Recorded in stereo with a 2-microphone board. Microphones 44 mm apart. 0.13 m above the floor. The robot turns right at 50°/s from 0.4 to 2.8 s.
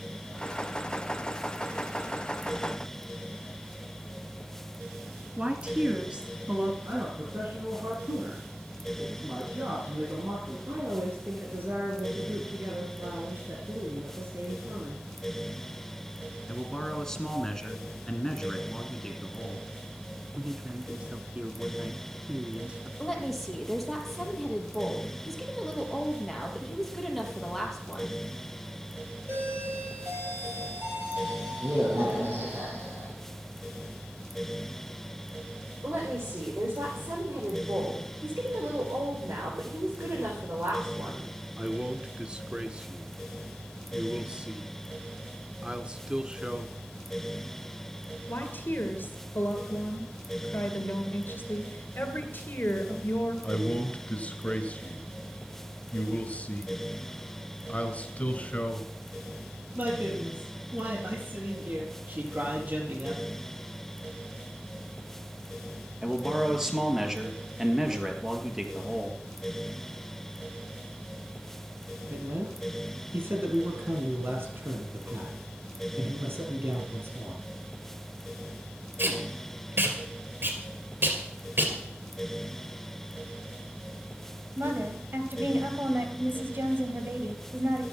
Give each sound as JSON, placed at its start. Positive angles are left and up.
{"t": 5.4, "sound": "a woman speaking", "side_deg": -25, "distance_m": 1.8}
{"t": 6.8, "sound": "a man speaking", "side_deg": -65, "distance_m": 3.5}
{"t": 10.7, "sound": "a woman speaking", "side_deg": -60, "distance_m": 3.5}
{"t": 16.5, "sound": "a man speaking", "side_deg": 15, "distance_m": 1.7}
{"t": 20.4, "sound": "a man speaking", "side_deg": -30, "distance_m": 1.2}
{"t": 23.0, "sound": "a woman speaking", "side_deg": 0, "distance_m": 3.0}
{"t": 29.3, "sound": "a doorbell", "side_deg": -65, "distance_m": 5.5}
{"t": 35.8, "sound": "a woman speaking", "side_deg": -75, "distance_m": 5.0}
{"t": 41.6, "sound": "a man speaking", "side_deg": -25, "distance_m": 1.1}
{"t": 48.3, "sound": "a woman speaking", "side_deg": 50, "distance_m": 2.0}
{"t": 53.4, "sound": "a man speaking", "side_deg": 35, "distance_m": 1.7}
{"t": 59.8, "sound": "a man speaking", "side_deg": -45, "distance_m": 4.0}
{"t": 66.0, "sound": "a man speaking", "side_deg": -10, "distance_m": 2.0}
{"t": 72.1, "sound": "a man speaking", "side_deg": -60, "distance_m": 4.0}
{"t": 79.0, "sound": "tape being pulled", "side_deg": -60, "distance_m": 2.5}
{"t": 84.6, "sound": "a woman speaking", "side_deg": -60, "distance_m": 2.5}